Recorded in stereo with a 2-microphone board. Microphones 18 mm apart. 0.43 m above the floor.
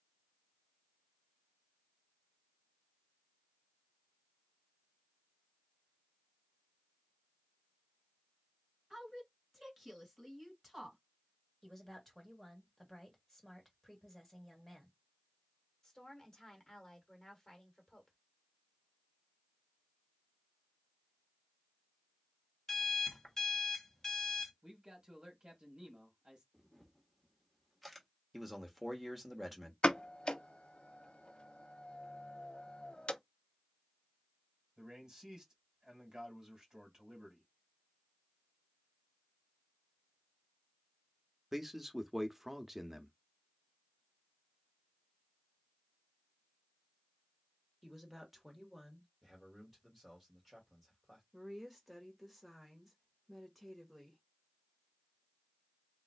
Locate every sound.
8.9 s a woman speaking: centre (ahead or behind), 2.5 m
11.6 s a woman speaking: 15° left (ahead or behind), 2 m
15.8 s a woman speaking: 35° left (ahead or behind), 1.8 m
22.7 s an alarm clock: 30° left (ahead or behind), 1.3 m
24.6 s a man speaking: 35° right (ahead or behind), 1.9 m
26.5 s a camera shutter: 5° left (ahead or behind), 1.1 m
28.3 s a man speaking: centre (ahead or behind), 1.2 m
29.8 s a pop: 75° left (ahead or behind), 0.5 m
34.8 s a man speaking: 30° right (ahead or behind), 2.5 m
41.5 s a man speaking: 15° right (ahead or behind), 0.7 m
47.8 s a woman speaking: 5° right (ahead or behind), 1.5 m
49.2 s a man speaking: 10° left (ahead or behind), 1.7 m
51.3 s a woman speaking: 5° right (ahead or behind), 1.2 m